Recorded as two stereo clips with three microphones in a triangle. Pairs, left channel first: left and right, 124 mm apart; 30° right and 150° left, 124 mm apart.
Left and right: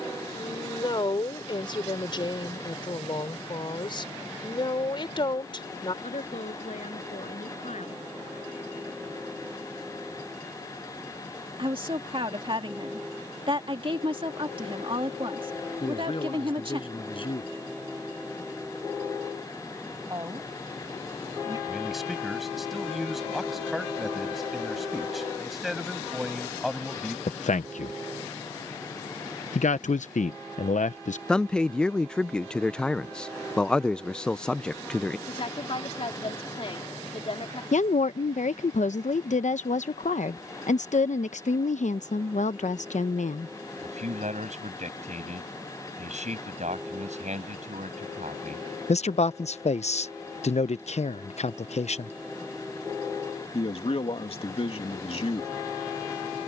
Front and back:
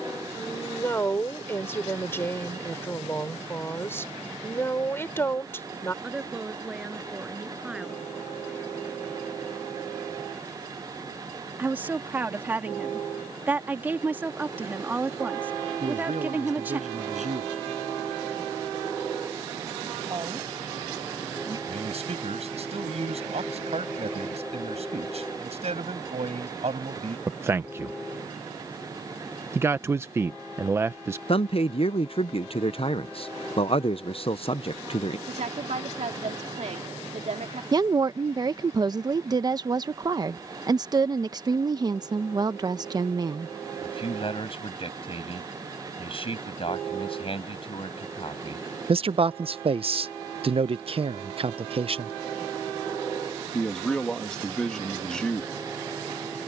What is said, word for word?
No, answered Emma Jane after a long pause. No, it don't. Not other clothes lay on the floor in neat piles. I was so proud of having him that I gave myself up to him all at once, you without giving him a chance. Oh. Many speakers still use ox cart methods in their speech instead of employing automobile. Thank you. He got to his feet and left his... Some paid yearly tribute to their tyrants, while others were still subject to their... Protected by the president's claim, the Democrat... Young Wharton very composedly did as was required, and stood an extremely handsome, well-dressed young man. A few letters were dictated, a sheaf of documents handed to her to copy. Mister Boffin's face denoted care and complication. He has realized the vision of his youth.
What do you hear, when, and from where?
0.3 s a woman speaking: 40° left
6.0 s a woman speaking: 70° left
11.6 s a woman speaking: 135° right
15.8 s a man speaking: 135° left
20.1 s a woman speaking: 150° right
21.7 s a man speaking: straight behind
27.3 s a man speaking: 80° left
31.3 s a man speaking: 5° left
35.3 s a woman speaking: 130° left
37.7 s a woman speaking: 95° left
43.8 s a man speaking: 75° right
48.9 s a man speaking: 110° left
53.5 s a man speaking: 55° left